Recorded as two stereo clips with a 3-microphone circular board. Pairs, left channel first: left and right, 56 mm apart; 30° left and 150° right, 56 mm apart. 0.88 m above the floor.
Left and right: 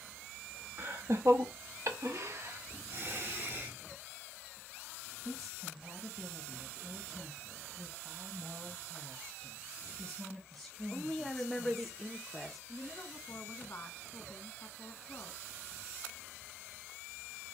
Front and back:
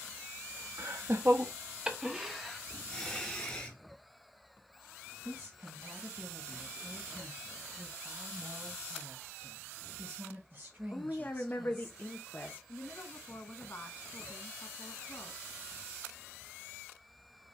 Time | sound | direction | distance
0.8 | laughter | 135° right | 0.8 m
5.2 | a woman speaking | 170° left | 1.2 m
10.9 | a woman speaking | straight ahead | 0.7 m
12.7 | a woman speaking | 50° left | 1.0 m